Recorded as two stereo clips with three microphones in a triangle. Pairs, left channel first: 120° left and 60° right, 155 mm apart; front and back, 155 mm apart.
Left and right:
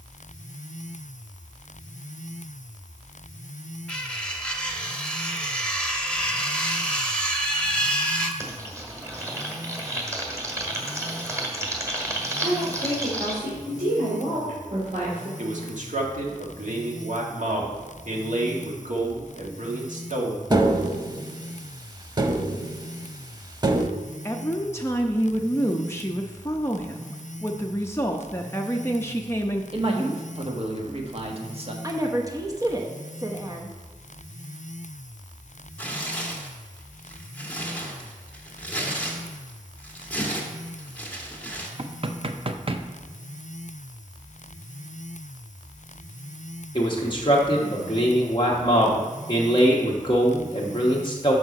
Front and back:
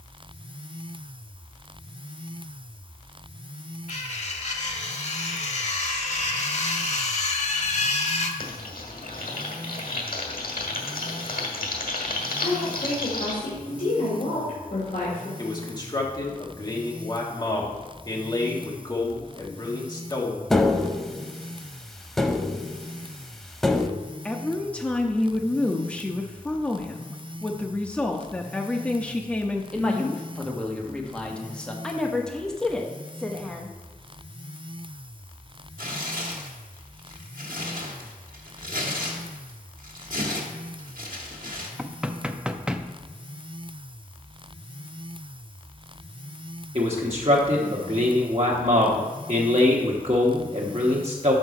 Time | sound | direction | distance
3.9 | cutlery clinking | 35° left | 0.9 m
8.4 | frying | 10° left | 1.3 m
12.4 | a woman speaking | 35° right | 2.5 m
15.4 | a man speaking | 55° right | 1.5 m
20.5 | tapping | 85° right | 0.6 m
24.2 | a woman speaking | 70° left | 0.5 m
29.7 | a man speaking | 80° right | 1.2 m
31.8 | a woman speaking | 80° right | 0.8 m
35.8 | tearing paper | 160° right | 1.3 m
41.8 | knocking | 100° right | 0.5 m
46.8 | a man speaking | 160° left | 1.0 m